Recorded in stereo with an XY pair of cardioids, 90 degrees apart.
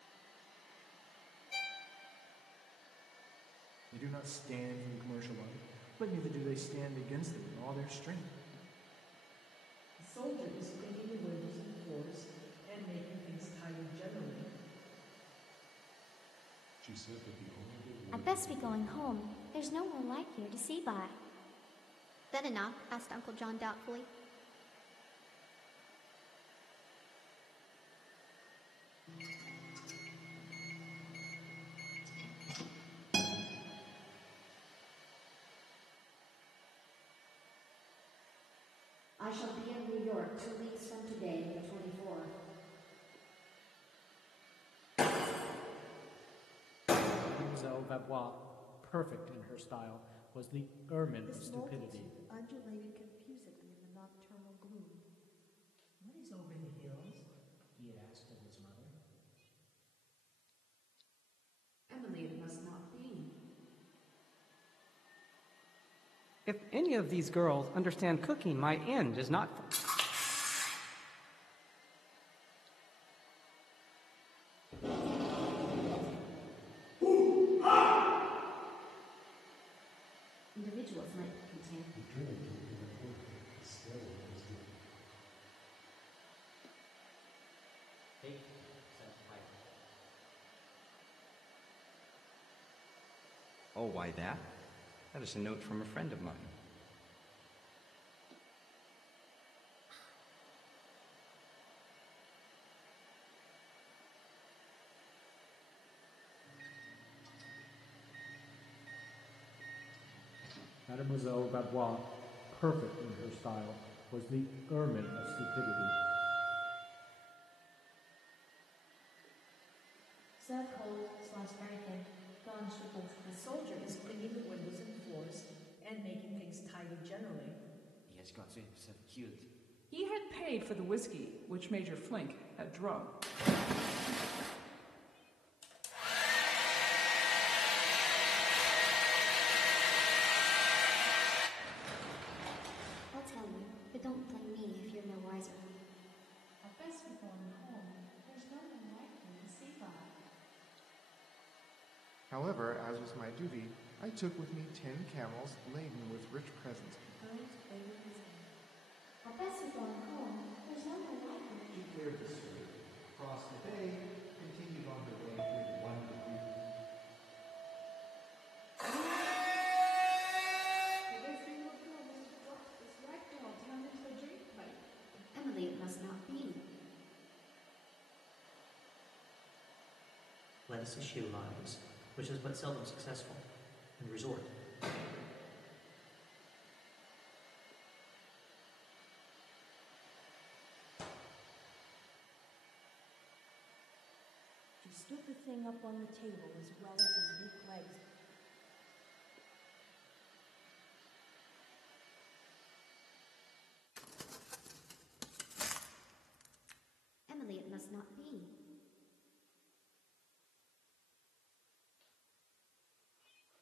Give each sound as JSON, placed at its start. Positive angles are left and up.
{"t": 1.5, "sound": "a violin", "azimuth_deg": 45, "distance_m": 1.4}
{"t": 3.9, "sound": "a man speaking", "azimuth_deg": -65, "distance_m": 1.4}
{"t": 10.0, "sound": "a woman speaking", "azimuth_deg": -30, "distance_m": 3.5}
{"t": 16.8, "sound": "a man speaking", "azimuth_deg": -55, "distance_m": 2.0}
{"t": 18.1, "sound": "a woman speaking", "azimuth_deg": 45, "distance_m": 0.9}
{"t": 22.3, "sound": "a woman speaking", "azimuth_deg": -15, "distance_m": 0.7}
{"t": 29.1, "sound": "a microwave", "azimuth_deg": 45, "distance_m": 1.2}
{"t": 33.1, "sound": "a guitar", "azimuth_deg": -45, "distance_m": 2.0}
{"t": 39.2, "sound": "a woman speaking", "azimuth_deg": -55, "distance_m": 2.5}
{"t": 45.0, "sound": "breaking glass", "azimuth_deg": 55, "distance_m": 6.5}
{"t": 47.3, "sound": "a man speaking", "azimuth_deg": 70, "distance_m": 0.8}
{"t": 51.3, "sound": "a woman speaking", "azimuth_deg": 50, "distance_m": 1.9}
{"t": 56.0, "sound": "a man speaking", "azimuth_deg": -5, "distance_m": 6.0}
{"t": 61.9, "sound": "a woman speaking", "azimuth_deg": -65, "distance_m": 4.0}
{"t": 66.5, "sound": "a man speaking", "azimuth_deg": 0, "distance_m": 0.6}
{"t": 69.7, "sound": "a camera shutter", "azimuth_deg": 35, "distance_m": 2.5}
{"t": 74.7, "sound": "tape being pulled", "azimuth_deg": 20, "distance_m": 3.0}
{"t": 77.0, "sound": "a shout", "azimuth_deg": 50, "distance_m": 2.5}
{"t": 80.5, "sound": "a woman speaking", "azimuth_deg": 0, "distance_m": 2.0}
{"t": 81.9, "sound": "a man speaking", "azimuth_deg": 35, "distance_m": 3.5}
{"t": 88.2, "sound": "a man speaking", "azimuth_deg": 65, "distance_m": 4.0}
{"t": 93.8, "sound": "a man speaking", "azimuth_deg": 0, "distance_m": 0.9}
{"t": 99.9, "sound": "whispering", "azimuth_deg": -60, "distance_m": 0.7}
{"t": 106.4, "sound": "a microwave", "azimuth_deg": -45, "distance_m": 2.0}
{"t": 110.9, "sound": "a man speaking", "azimuth_deg": 40, "distance_m": 0.8}
{"t": 115.0, "sound": "a violin", "azimuth_deg": -50, "distance_m": 2.5}
{"t": 120.4, "sound": "a woman speaking", "azimuth_deg": 20, "distance_m": 5.5}
{"t": 123.3, "sound": "a woman speaking", "azimuth_deg": 25, "distance_m": 3.5}
{"t": 128.1, "sound": "a man speaking", "azimuth_deg": 0, "distance_m": 1.9}
{"t": 129.9, "sound": "a woman speaking", "azimuth_deg": -45, "distance_m": 1.2}
{"t": 133.2, "sound": "a splash", "azimuth_deg": -40, "distance_m": 1.2}
{"t": 135.6, "sound": "a hair dryer", "azimuth_deg": 65, "distance_m": 0.9}
{"t": 141.6, "sound": "crumpling", "azimuth_deg": -60, "distance_m": 4.0}
{"t": 143.1, "sound": "a woman speaking", "azimuth_deg": 0, "distance_m": 2.5}
{"t": 146.6, "sound": "a woman speaking", "azimuth_deg": -50, "distance_m": 6.5}
{"t": 152.3, "sound": "a man speaking", "azimuth_deg": -35, "distance_m": 1.0}
{"t": 157.1, "sound": "a woman speaking", "azimuth_deg": -45, "distance_m": 2.5}
{"t": 159.2, "sound": "a woman speaking", "azimuth_deg": 65, "distance_m": 5.5}
{"t": 161.7, "sound": "a man speaking", "azimuth_deg": -50, "distance_m": 5.5}
{"t": 165.4, "sound": "a clink", "azimuth_deg": -45, "distance_m": 3.0}
{"t": 168.8, "sound": "a blender", "azimuth_deg": -5, "distance_m": 5.0}
{"t": 171.1, "sound": "a woman speaking", "azimuth_deg": -5, "distance_m": 2.5}
{"t": 175.3, "sound": "a woman speaking", "azimuth_deg": 35, "distance_m": 2.5}
{"t": 180.7, "sound": "a man speaking", "azimuth_deg": 5, "distance_m": 3.0}
{"t": 184.8, "sound": "a thud", "azimuth_deg": 50, "distance_m": 4.0}
{"t": 191.0, "sound": "a gunshot", "azimuth_deg": 35, "distance_m": 1.0}
{"t": 194.8, "sound": "a woman speaking", "azimuth_deg": -60, "distance_m": 1.5}
{"t": 197.0, "sound": "a bell", "azimuth_deg": -55, "distance_m": 3.0}
{"t": 204.0, "sound": "crumpling", "azimuth_deg": 25, "distance_m": 0.7}
{"t": 207.3, "sound": "a woman speaking", "azimuth_deg": 65, "distance_m": 1.2}